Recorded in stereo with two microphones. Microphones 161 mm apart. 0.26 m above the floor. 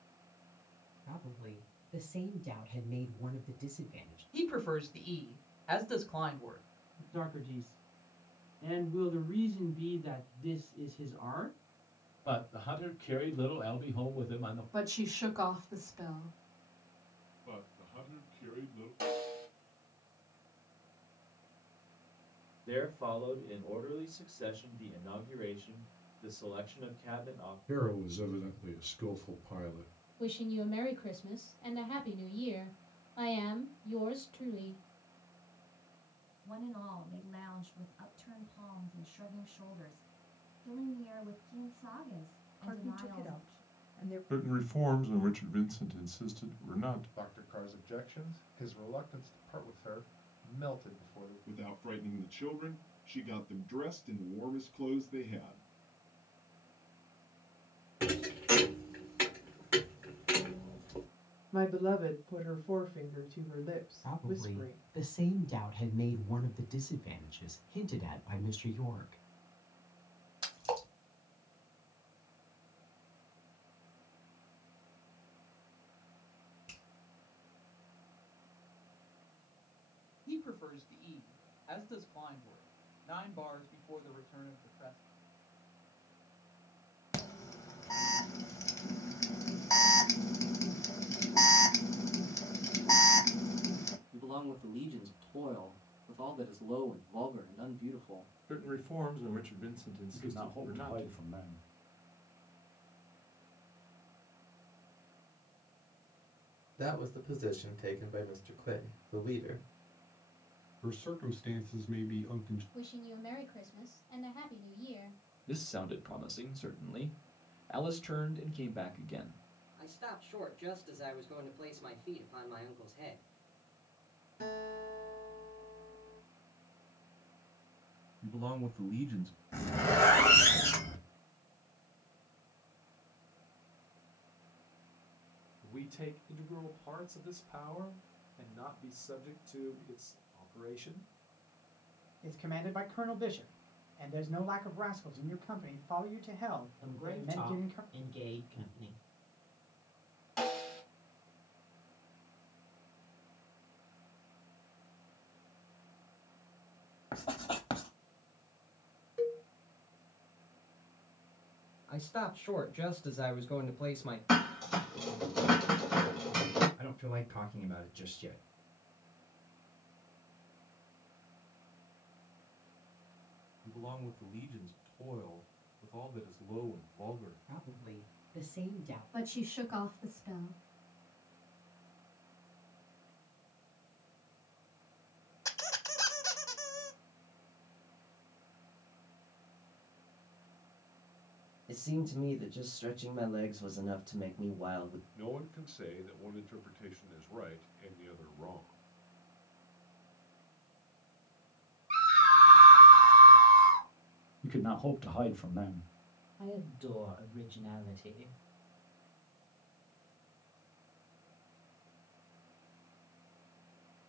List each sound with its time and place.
1.1 s a woman speaking: 55° right (ahead or behind), 3 m
4.3 s a woman speaking: 5° left (ahead or behind), 1.2 m
7.1 s a man speaking: 40° right (ahead or behind), 2 m
12.2 s a man speaking: 20° left (ahead or behind), 1.6 m
14.7 s a woman speaking: 20° right (ahead or behind), 1.4 m
17.4 s a man speaking: 40° right (ahead or behind), 3 m
19.0 s a snare drum: 75° right (ahead or behind), 2.5 m
22.7 s a man speaking: 25° right (ahead or behind), 2.5 m
27.7 s a man speaking: 20° right (ahead or behind), 3 m
30.2 s a woman speaking: 35° left (ahead or behind), 1.1 m
36.5 s a woman speaking: 10° right (ahead or behind), 2 m
42.6 s a woman speaking: centre (ahead or behind), 1.0 m
44.3 s a man speaking: centre (ahead or behind), 1.1 m
47.2 s a man speaking: 30° left (ahead or behind), 1.0 m
51.5 s a man speaking: 45° right (ahead or behind), 2.5 m
58.0 s a thud: 15° right (ahead or behind), 1.8 m
61.5 s a woman speaking: 30° right (ahead or behind), 1.8 m
64.0 s a woman speaking: 25° left (ahead or behind), 1.4 m
70.4 s a splash: 30° right (ahead or behind), 1.6 m
76.7 s a finger snap: 55° right (ahead or behind), 2.5 m
80.3 s a woman speaking: 25° left (ahead or behind), 1.3 m
87.1 s an alarm: 20° left (ahead or behind), 0.7 m
94.1 s a man speaking: 40° right (ahead or behind), 2.5 m
98.5 s a man speaking: 5° right (ahead or behind), 1.7 m
100.1 s a man speaking: 10° right (ahead or behind), 1.5 m
106.8 s a man speaking: 60° right (ahead or behind), 2.5 m
110.8 s a man speaking: 5° left (ahead or behind), 1.8 m
112.7 s a woman speaking: 25° left (ahead or behind), 1.4 m
115.5 s a man speaking: centre (ahead or behind), 1.3 m
119.8 s a man speaking: 35° right (ahead or behind), 2.5 m
124.4 s a guitar: 65° right (ahead or behind), 1.5 m
128.2 s a man speaking: 15° right (ahead or behind), 3 m
129.5 s a zipper: 15° left (ahead or behind), 1.1 m
135.6 s a man speaking: 10° right (ahead or behind), 1.7 m
142.2 s a man speaking: 25° right (ahead or behind), 1.7 m
146.8 s a woman speaking: 35° right (ahead or behind), 1.8 m
150.4 s a snare drum: centre (ahead or behind), 2.0 m
157.1 s writing: 30° left (ahead or behind), 0.8 m
159.2 s a cowbell: 15° right (ahead or behind), 1.5 m
161.9 s a man speaking: 15° left (ahead or behind), 1.1 m
164.3 s dishes clattering: centre (ahead or behind), 1.9 m
166.8 s a man speaking: 20° right (ahead or behind), 2.5 m
173.6 s a man speaking: 10° left (ahead or behind), 1.9 m
177.5 s a woman speaking: 50° right (ahead or behind), 3 m
179.1 s a woman speaking: 15° right (ahead or behind), 2 m
185.4 s a squeak: 20° left (ahead or behind), 0.6 m
191.7 s a man speaking: 30° right (ahead or behind), 1.1 m
195.2 s a man speaking: 5° right (ahead or behind), 1.0 m
201.9 s a scream: 55° right (ahead or behind), 3 m
204.4 s a man speaking: 5° left (ahead or behind), 1.1 m
206.4 s a woman speaking: 10° right (ahead or behind), 1.7 m